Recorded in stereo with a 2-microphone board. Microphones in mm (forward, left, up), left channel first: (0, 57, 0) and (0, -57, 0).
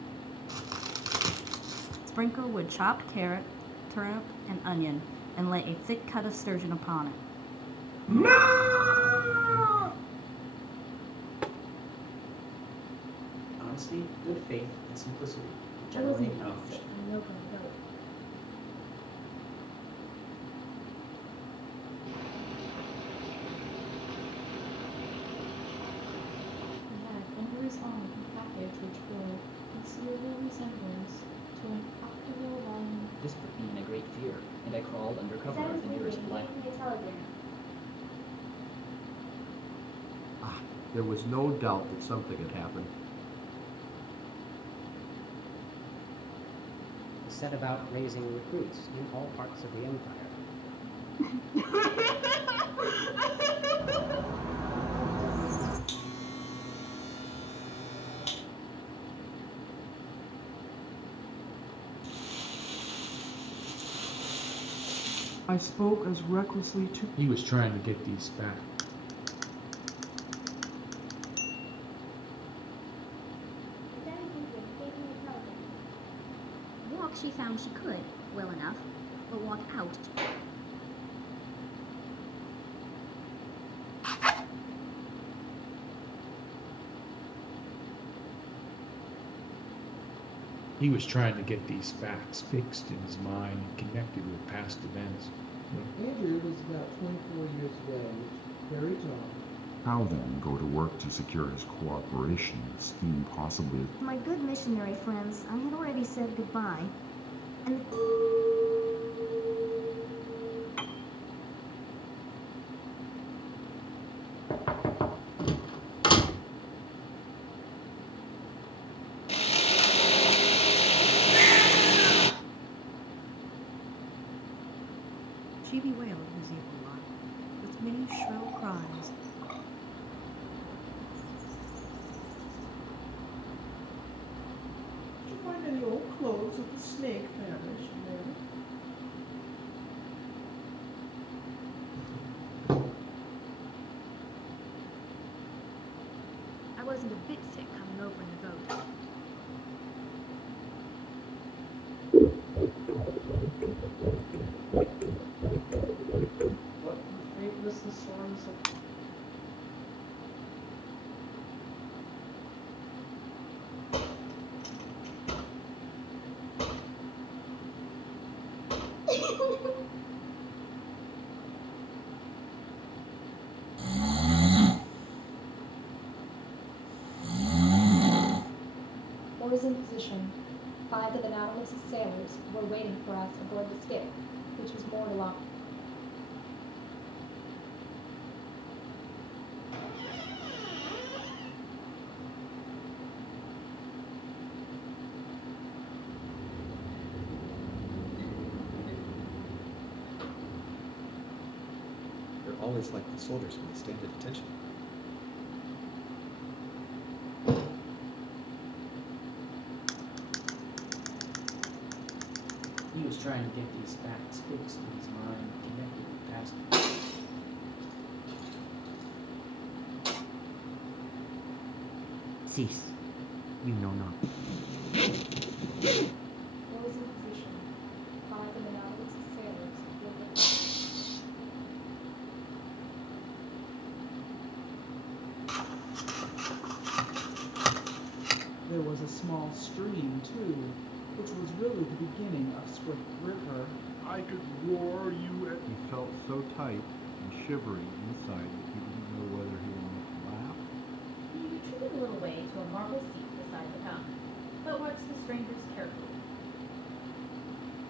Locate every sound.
0.5 s a crack: 35° right (ahead or behind), 1.8 m
2.1 s a woman speaking: 25° right (ahead or behind), 1.0 m
8.1 s a scream: 15° right (ahead or behind), 1.4 m
11.4 s tapping: 10° right (ahead or behind), 1.1 m
13.6 s a man speaking: 5° right (ahead or behind), 7.5 m
15.9 s a woman speaking: 80° left, 6 m
22.1 s boiling: 50° right (ahead or behind), 7.5 m
26.9 s a woman speaking: 65° right (ahead or behind), 5.5 m
33.2 s a man speaking: 5° left (ahead or behind), 3.5 m
35.4 s a woman speaking: 20° right (ahead or behind), 9.5 m
40.4 s a man speaking: 20° right (ahead or behind), 1.8 m
47.3 s a man speaking: 35° left (ahead or behind), 2.5 m
51.2 s laughter: 20° left (ahead or behind), 1.2 m
53.8 s a bird: 30° right (ahead or behind), 4 m
55.9 s a buzzer: 75° left (ahead or behind), 2.5 m
62.0 s crumpling: 65° right (ahead or behind), 3.5 m
65.5 s a woman speaking: 20° left (ahead or behind), 1.0 m
67.2 s a man speaking: 40° right (ahead or behind), 2.5 m
68.8 s cutlery clinking: centre (ahead or behind), 1.1 m
71.4 s a bell: 40° left (ahead or behind), 0.6 m
73.9 s a woman speaking: 10° left (ahead or behind), 3 m
76.8 s a woman speaking: 30° right (ahead or behind), 1.6 m
80.2 s a clap: 60° right (ahead or behind), 4.5 m
84.0 s a zipper: 10° left (ahead or behind), 1.2 m
90.8 s a man speaking: 5° left (ahead or behind), 3 m
96.0 s a woman speaking: 45° left (ahead or behind), 3 m
99.8 s a man speaking: 20° left (ahead or behind), 1.2 m
104.0 s a woman speaking: 25° left (ahead or behind), 1.6 m
107.9 s a clink: 55° right (ahead or behind), 6.5 m
110.8 s a piano: 15° left (ahead or behind), 0.9 m
114.5 s knocking: 45° left (ahead or behind), 1.0 m
119.3 s sawing: 65° left (ahead or behind), 0.8 m
121.3 s a baby crying: 80° right, 4 m
125.6 s a woman speaking: 20° right (ahead or behind), 1.2 m
128.1 s a running tap: 20° left (ahead or behind), 9.5 m
129.9 s a bird: 75° right (ahead or behind), 5 m
135.2 s a man speaking: 15° right (ahead or behind), 5.5 m
142.0 s a doorbell: 40° right (ahead or behind), 2 m
146.8 s a woman speaking: centre (ahead or behind), 1.5 m
148.7 s a splash: 10° left (ahead or behind), 5 m
152.1 s scissors: 15° right (ahead or behind), 0.8 m
156.8 s a man speaking: centre (ahead or behind), 7 m
158.7 s a ringtone: 10° left (ahead or behind), 0.9 m
163.9 s a door slam: 75° left (ahead or behind), 6.5 m
169.1 s a giggle: 35° left (ahead or behind), 2.5 m
173.8 s snoring: 55° right (ahead or behind), 1.5 m
179.4 s a woman speaking: 55° left (ahead or behind), 5 m
189.7 s a squeak: 50° left (ahead or behind), 4.5 m
196.1 s a sliding door: 45° left (ahead or behind), 2.5 m
202.4 s a man speaking: centre (ahead or behind), 3.5 m
207.4 s a thud: 45° left (ahead or behind), 3.5 m
209.9 s cutlery clinking: 5° left (ahead or behind), 1.0 m
212.9 s a man speaking: 35° right (ahead or behind), 5.5 m
216.7 s breaking glass: 50° right (ahead or behind), 4 m
222.5 s a man speaking: 15° right (ahead or behind), 1.2 m
224.2 s a zipper: 65° left (ahead or behind), 0.5 m
226.7 s a woman speaking: 50° right (ahead or behind), 7 m
230.3 s breaking glass: 55° left (ahead or behind), 2 m
235.5 s scissors: centre (ahead or behind), 4 m
238.7 s a woman speaking: 50° left (ahead or behind), 3.5 m
244.0 s a man speaking: 15° left (ahead or behind), 1.6 m
245.7 s a man speaking: 20° right (ahead or behind), 1.1 m
251.3 s a woman speaking: 20° right (ahead or behind), 6 m